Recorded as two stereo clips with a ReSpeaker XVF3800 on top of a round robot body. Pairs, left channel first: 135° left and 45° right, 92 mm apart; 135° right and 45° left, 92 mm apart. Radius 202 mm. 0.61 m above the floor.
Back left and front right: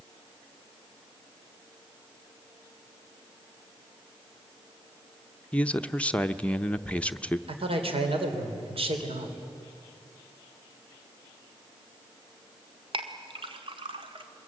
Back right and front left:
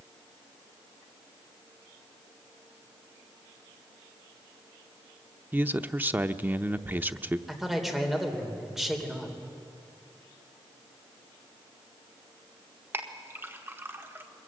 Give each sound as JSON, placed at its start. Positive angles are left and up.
{"t": 5.5, "sound": "a man speaking", "azimuth_deg": 80, "distance_m": 0.9}
{"t": 7.5, "sound": "a man speaking", "azimuth_deg": -40, "distance_m": 3.5}
{"t": 12.9, "sound": "a clink", "azimuth_deg": -20, "distance_m": 1.7}